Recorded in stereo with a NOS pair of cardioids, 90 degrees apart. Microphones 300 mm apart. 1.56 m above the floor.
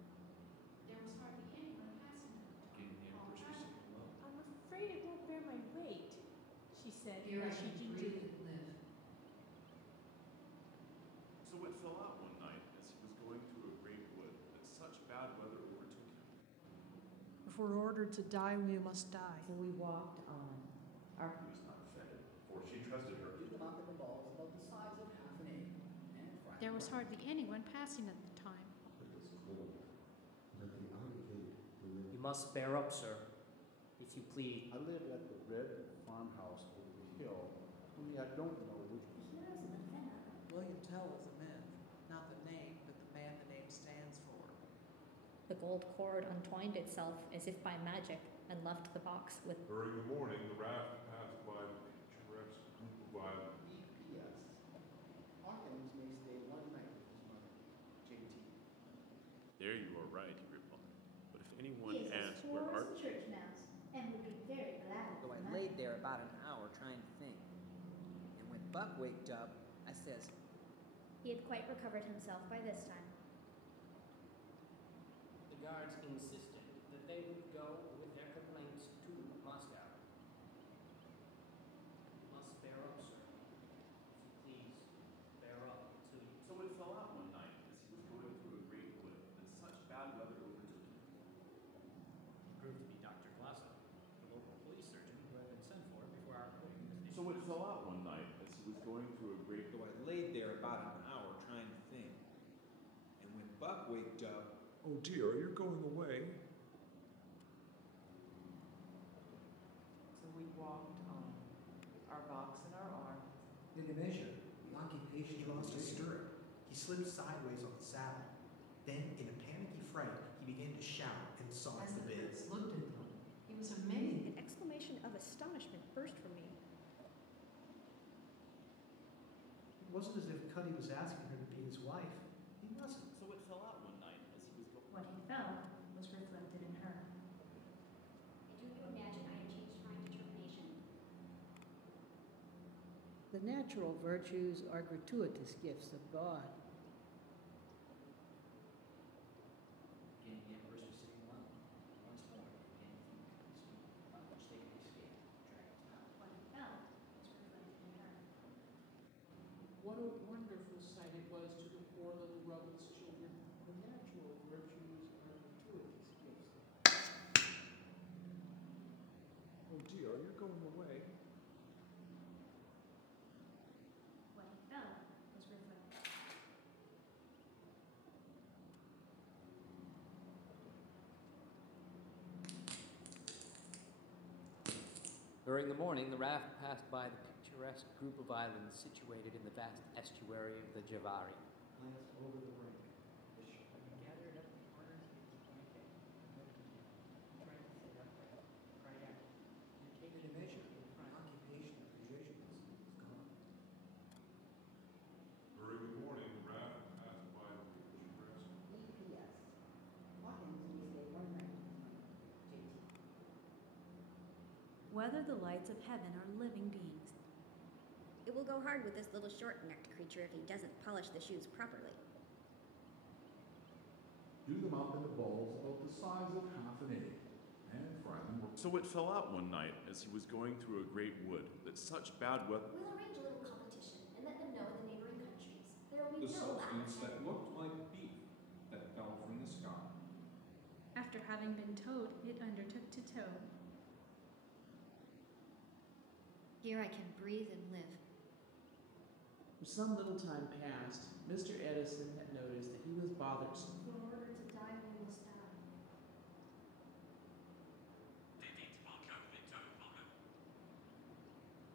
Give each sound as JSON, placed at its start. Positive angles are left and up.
{"t": 0.9, "sound": "a woman speaking", "azimuth_deg": -65, "distance_m": 4.0}
{"t": 2.6, "sound": "a man speaking", "azimuth_deg": -65, "distance_m": 1.8}
{"t": 4.2, "sound": "a woman speaking", "azimuth_deg": 10, "distance_m": 1.2}
{"t": 7.2, "sound": "a woman speaking", "azimuth_deg": -55, "distance_m": 4.0}
{"t": 11.4, "sound": "a man speaking", "azimuth_deg": -70, "distance_m": 1.4}
{"t": 17.5, "sound": "a woman speaking", "azimuth_deg": -65, "distance_m": 0.5}
{"t": 19.4, "sound": "a woman speaking", "azimuth_deg": -30, "distance_m": 0.6}
{"t": 21.4, "sound": "a man speaking", "azimuth_deg": -35, "distance_m": 3.0}
{"t": 23.4, "sound": "a man speaking", "azimuth_deg": -30, "distance_m": 4.0}
{"t": 26.6, "sound": "a woman speaking", "azimuth_deg": 45, "distance_m": 0.6}
{"t": 29.0, "sound": "a man speaking", "azimuth_deg": -65, "distance_m": 4.5}
{"t": 32.1, "sound": "a man speaking", "azimuth_deg": 10, "distance_m": 1.0}
{"t": 34.7, "sound": "a man speaking", "azimuth_deg": 15, "distance_m": 1.4}
{"t": 39.1, "sound": "a woman speaking", "azimuth_deg": 40, "distance_m": 2.0}
{"t": 40.5, "sound": "a woman speaking", "azimuth_deg": 45, "distance_m": 1.2}
{"t": 45.5, "sound": "a woman speaking", "azimuth_deg": -30, "distance_m": 0.8}
{"t": 49.7, "sound": "a man speaking", "azimuth_deg": 5, "distance_m": 1.9}
{"t": 53.6, "sound": "a man speaking", "azimuth_deg": -35, "distance_m": 2.0}
{"t": 59.6, "sound": "a man speaking", "azimuth_deg": -70, "distance_m": 0.6}
{"t": 61.9, "sound": "a woman speaking", "azimuth_deg": -30, "distance_m": 2.0}
{"t": 65.2, "sound": "a man speaking", "azimuth_deg": -15, "distance_m": 0.7}
{"t": 71.2, "sound": "a woman speaking", "azimuth_deg": -30, "distance_m": 1.0}
{"t": 75.5, "sound": "a man speaking", "azimuth_deg": 15, "distance_m": 1.9}
{"t": 82.2, "sound": "a man speaking", "azimuth_deg": 55, "distance_m": 1.0}
{"t": 86.4, "sound": "a man speaking", "azimuth_deg": -10, "distance_m": 4.0}
{"t": 92.5, "sound": "a man speaking", "azimuth_deg": -50, "distance_m": 1.5}
{"t": 97.1, "sound": "a man speaking", "azimuth_deg": -20, "distance_m": 0.9}
{"t": 99.7, "sound": "a man speaking", "azimuth_deg": 25, "distance_m": 1.5}
{"t": 104.8, "sound": "a man speaking", "azimuth_deg": -50, "distance_m": 0.8}
{"t": 110.2, "sound": "a woman speaking", "azimuth_deg": -5, "distance_m": 2.0}
{"t": 113.8, "sound": "a man speaking", "azimuth_deg": 55, "distance_m": 1.8}
{"t": 115.4, "sound": "a man speaking", "azimuth_deg": 60, "distance_m": 1.5}
{"t": 121.8, "sound": "a woman speaking", "azimuth_deg": -20, "distance_m": 4.5}
{"t": 124.2, "sound": "a woman speaking", "azimuth_deg": 30, "distance_m": 0.8}
{"t": 129.8, "sound": "a man speaking", "azimuth_deg": 55, "distance_m": 1.8}
{"t": 133.1, "sound": "a man speaking", "azimuth_deg": 25, "distance_m": 1.2}
{"t": 134.9, "sound": "a woman speaking", "azimuth_deg": 45, "distance_m": 2.0}
{"t": 138.5, "sound": "a woman speaking", "azimuth_deg": -65, "distance_m": 3.5}
{"t": 143.3, "sound": "a man speaking", "azimuth_deg": -35, "distance_m": 0.7}
{"t": 150.1, "sound": "a man speaking", "azimuth_deg": -5, "distance_m": 3.5}
{"t": 156.2, "sound": "a woman speaking", "azimuth_deg": -20, "distance_m": 4.0}
{"t": 159.8, "sound": "a woman speaking", "azimuth_deg": -15, "distance_m": 3.5}
{"t": 163.7, "sound": "a man speaking", "azimuth_deg": 30, "distance_m": 1.5}
{"t": 166.8, "sound": "a clap", "azimuth_deg": 45, "distance_m": 0.5}
{"t": 169.7, "sound": "a man speaking", "azimuth_deg": 65, "distance_m": 0.6}
{"t": 174.3, "sound": "a woman speaking", "azimuth_deg": -50, "distance_m": 2.5}
{"t": 175.9, "sound": "a splash", "azimuth_deg": 35, "distance_m": 1.3}
{"t": 182.4, "sound": "chewing", "azimuth_deg": -60, "distance_m": 1.0}
{"t": 185.5, "sound": "a man speaking", "azimuth_deg": 15, "distance_m": 0.6}
{"t": 191.6, "sound": "a man speaking", "azimuth_deg": -65, "distance_m": 2.5}
{"t": 193.7, "sound": "a man speaking", "azimuth_deg": -5, "distance_m": 3.0}
{"t": 200.1, "sound": "a man speaking", "azimuth_deg": -50, "distance_m": 1.9}
{"t": 205.6, "sound": "a man speaking", "azimuth_deg": -65, "distance_m": 4.5}
{"t": 208.7, "sound": "a man speaking", "azimuth_deg": -30, "distance_m": 1.2}
{"t": 214.9, "sound": "a woman speaking", "azimuth_deg": -60, "distance_m": 0.7}
{"t": 218.3, "sound": "a woman speaking", "azimuth_deg": -45, "distance_m": 0.6}
{"t": 224.5, "sound": "a man speaking", "azimuth_deg": -55, "distance_m": 1.3}
{"t": 228.6, "sound": "a man speaking", "azimuth_deg": 50, "distance_m": 0.7}
{"t": 232.7, "sound": "a woman speaking", "azimuth_deg": -50, "distance_m": 3.0}
{"t": 236.2, "sound": "a man speaking", "azimuth_deg": -25, "distance_m": 3.5}
{"t": 240.9, "sound": "a woman speaking", "azimuth_deg": -40, "distance_m": 1.1}
{"t": 246.6, "sound": "a woman speaking", "azimuth_deg": -40, "distance_m": 0.9}
{"t": 249.6, "sound": "a woman speaking", "azimuth_deg": -50, "distance_m": 0.9}
{"t": 253.7, "sound": "a woman speaking", "azimuth_deg": -40, "distance_m": 3.5}
{"t": 258.4, "sound": "whispering", "azimuth_deg": 65, "distance_m": 1.1}